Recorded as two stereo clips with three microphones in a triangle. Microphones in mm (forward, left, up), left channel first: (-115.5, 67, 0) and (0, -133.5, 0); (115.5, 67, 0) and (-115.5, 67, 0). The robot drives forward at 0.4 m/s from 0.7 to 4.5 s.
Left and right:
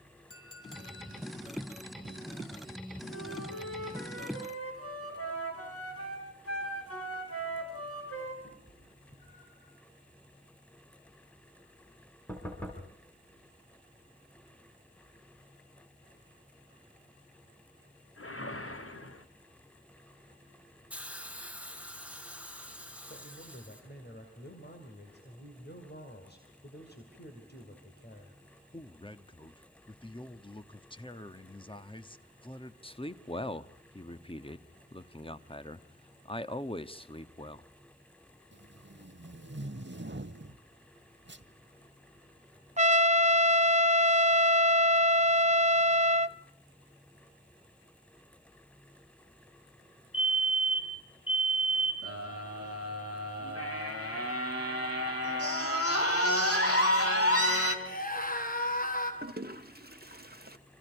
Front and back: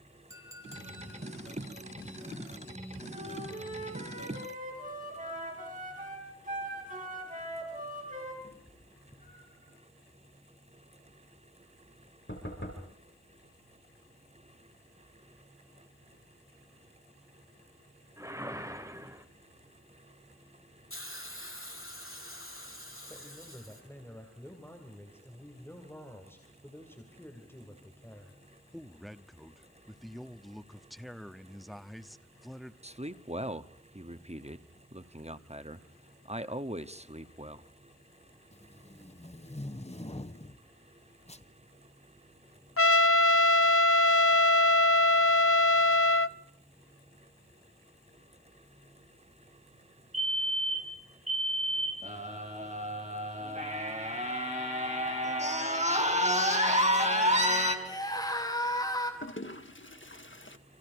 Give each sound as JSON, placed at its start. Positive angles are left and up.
{"t": 0.3, "sound": "a clink", "azimuth_deg": 105, "distance_m": 4.5}
{"t": 3.1, "sound": "a flute", "azimuth_deg": 120, "distance_m": 6.5}
{"t": 8.4, "sound": "a cat meowing", "azimuth_deg": 55, "distance_m": 9.5}
{"t": 12.3, "sound": "knocking", "azimuth_deg": 35, "distance_m": 5.0}
{"t": 18.2, "sound": "a whoosh", "azimuth_deg": 105, "distance_m": 1.5}
{"t": 20.9, "sound": "a hiss", "azimuth_deg": 25, "distance_m": 4.5}
{"t": 23.1, "sound": "a man speaking", "azimuth_deg": 80, "distance_m": 3.0}
{"t": 28.7, "sound": "a man speaking", "azimuth_deg": 90, "distance_m": 1.0}
{"t": 32.8, "sound": "a man speaking", "azimuth_deg": 160, "distance_m": 0.9}
{"t": 38.5, "sound": "tape being pulled", "azimuth_deg": -50, "distance_m": 0.6}
{"t": 42.8, "sound": "a trumpet", "azimuth_deg": -5, "distance_m": 0.6}
{"t": 50.1, "sound": "a fire alarm", "azimuth_deg": 125, "distance_m": 3.0}
{"t": 52.0, "sound": "a scream", "azimuth_deg": 120, "distance_m": 5.0}
{"t": 57.9, "sound": "a scream", "azimuth_deg": 70, "distance_m": 3.0}
{"t": 59.2, "sound": "a toilet flushing", "azimuth_deg": -20, "distance_m": 1.4}